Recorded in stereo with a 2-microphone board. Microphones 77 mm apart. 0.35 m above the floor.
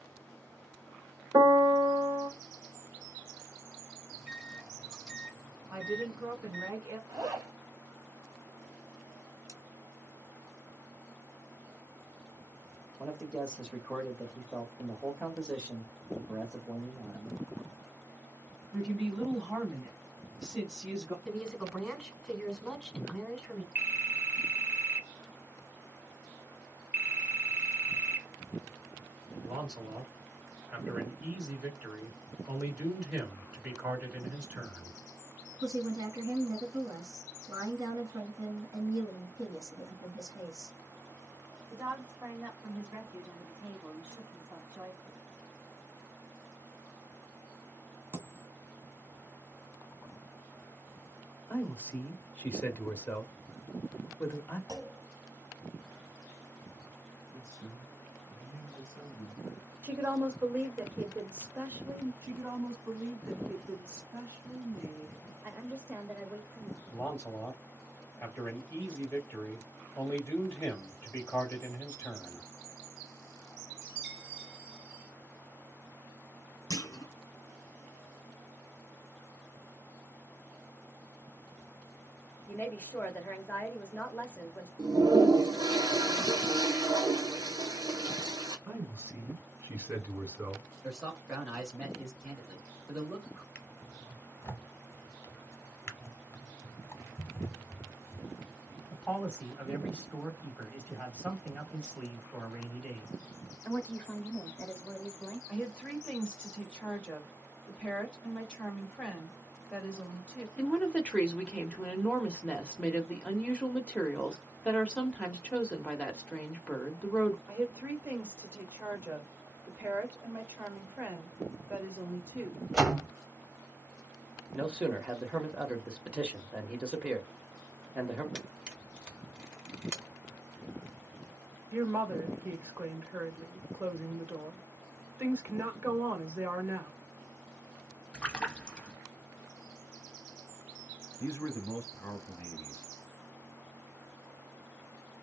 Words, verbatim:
I didn't grow up in Rag F. One of the guests has recorded that he felt in the whole composition the breath of Wendy Lamb. There can be little harm in it, since he is gone. The musical branch figures much in Irish for me. Lancelot, after an easy victory, only doomed him to be carded in his turn. Pussy went after him nevertheless, lying down in front of him and mewing piteously under his face. The dog sprang up from his refuge under the table and shook himself joyfully. I will see, she said to herself, whether I... She could almost believe that he had been specially... She could almost believe that he had been specially made. I understand that I wait for you. Lancelot, after an easy victory, only doomed him to be carded in his turn. You may be sure that her anxiety was not lessened when... I will see, she said to herself. Her soft brown eyes met his candidly, with a look... The policy of every storekeeper is to have something up his sleeve for a rainy day. And what do you find in it that is worthy of blank? I had three things to take charge of. The parrot and my charming friend. That is only two. In one of the trees we came to an enormous nest made of the unusual materials that are sometimes chosen by that strange bird, the road. I had three things to take charge of. The parrot and my charming friend. That is only two. No sooner had the hermit uttered this petition than he disappeared. And the hermit... Dear mother, he exclaimed hurriedly, closing the door. Things cannot go on as they are now. These were the most powerful Hades.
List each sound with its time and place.
1.3 s a piano: 60° right (ahead or behind), 1.5 m
4.1 s a microwave: 5° right (ahead or behind), 0.8 m
5.7 s a woman speaking: 35° right (ahead or behind), 1.2 m
7.1 s a zipper: 45° right (ahead or behind), 1.7 m
9.5 s scissors: 45° right (ahead or behind), 1.7 m
13.0 s a man speaking: centre (ahead or behind), 1.0 m
18.7 s a woman speaking: 25° right (ahead or behind), 1.7 m
21.2 s a woman speaking: 10° left (ahead or behind), 1.4 m
23.8 s a phone ringing: 30° right (ahead or behind), 0.7 m
29.4 s a man speaking: 15° right (ahead or behind), 2.5 m
35.6 s a woman speaking: 50° right (ahead or behind), 1.6 m
41.7 s a woman speaking: 20° right (ahead or behind), 1.6 m
48.1 s a dropped coin: 30° right (ahead or behind), 0.7 m
51.5 s a man speaking: 30° left (ahead or behind), 0.9 m
54.7 s a clunk: 65° right (ahead or behind), 1.2 m
57.3 s a man speaking: 30° right (ahead or behind), 1.3 m
59.8 s a woman speaking: 25° right (ahead or behind), 0.9 m
62.2 s a woman speaking: 30° right (ahead or behind), 2 m
65.4 s a woman speaking: 25° right (ahead or behind), 0.9 m
66.9 s a man speaking: 20° left (ahead or behind), 1.6 m
73.8 s a chime: 25° right (ahead or behind), 1.5 m
76.7 s a clunk: 55° left (ahead or behind), 0.5 m
82.5 s a woman speaking: 20° left (ahead or behind), 0.9 m
84.8 s a toilet flushing: 70° right (ahead or behind), 0.8 m
88.7 s a man speaking: 30° right (ahead or behind), 1.1 m
90.8 s a man speaking: centre (ahead or behind), 1.5 m
93.5 s a drawer: 30° left (ahead or behind), 0.7 m
98.9 s a man speaking: 10° left (ahead or behind), 1.4 m
103.7 s a woman speaking: 25° left (ahead or behind), 1.0 m
105.5 s a woman speaking: 10° left (ahead or behind), 1.4 m
110.6 s a woman speaking: 15° left (ahead or behind), 0.8 m
117.5 s a woman speaking: 25° right (ahead or behind), 1.0 m
122.7 s a door slam: centre (ahead or behind), 1.1 m
124.5 s a man speaking: 15° right (ahead or behind), 0.9 m
128.3 s a camera shutter: 10° right (ahead or behind), 1.0 m
131.7 s a woman speaking: 30° right (ahead or behind), 1.1 m
138.1 s a splash: 15° left (ahead or behind), 0.6 m
141.2 s a man speaking: 35° left (ahead or behind), 1.0 m